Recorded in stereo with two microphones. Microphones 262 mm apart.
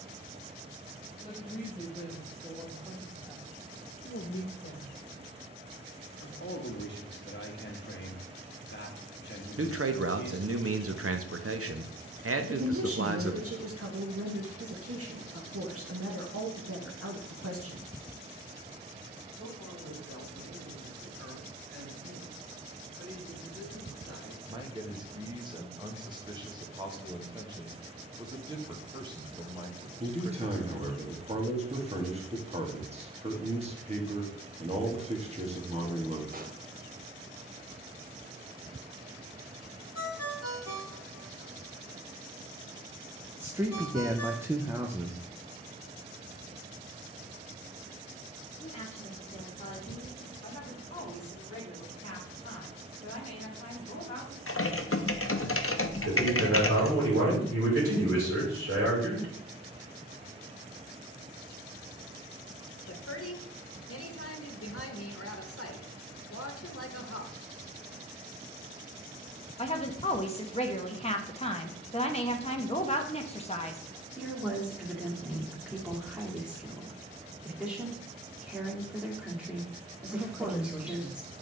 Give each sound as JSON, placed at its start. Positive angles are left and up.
{"t": 1.2, "sound": "a woman speaking", "side_deg": -35, "distance_m": 3.5}
{"t": 6.2, "sound": "a man speaking", "side_deg": 45, "distance_m": 1.4}
{"t": 9.6, "sound": "a man speaking", "side_deg": -65, "distance_m": 0.8}
{"t": 12.4, "sound": "a woman speaking", "side_deg": -65, "distance_m": 1.0}
{"t": 19.4, "sound": "a man speaking", "side_deg": -45, "distance_m": 3.5}
{"t": 24.5, "sound": "a man speaking", "side_deg": -20, "distance_m": 1.2}
{"t": 30.0, "sound": "a man speaking", "side_deg": -25, "distance_m": 1.3}
{"t": 36.3, "sound": "a pop", "side_deg": -35, "distance_m": 0.7}
{"t": 40.0, "sound": "a ringtone", "side_deg": 80, "distance_m": 1.0}
{"t": 43.4, "sound": "a man speaking", "side_deg": -10, "distance_m": 0.6}
{"t": 48.6, "sound": "a woman speaking", "side_deg": 25, "distance_m": 1.8}
{"t": 50.4, "sound": "a woman speaking", "side_deg": -70, "distance_m": 2.5}
{"t": 54.5, "sound": "typing on a keyboard", "side_deg": 60, "distance_m": 0.6}
{"t": 56.0, "sound": "a man speaking", "side_deg": -65, "distance_m": 4.0}
{"t": 62.9, "sound": "a woman speaking", "side_deg": 65, "distance_m": 0.9}
{"t": 69.6, "sound": "a woman speaking", "side_deg": 25, "distance_m": 0.9}
{"t": 74.2, "sound": "a woman speaking", "side_deg": -5, "distance_m": 1.8}
{"t": 80.1, "sound": "a woman speaking", "side_deg": -5, "distance_m": 1.5}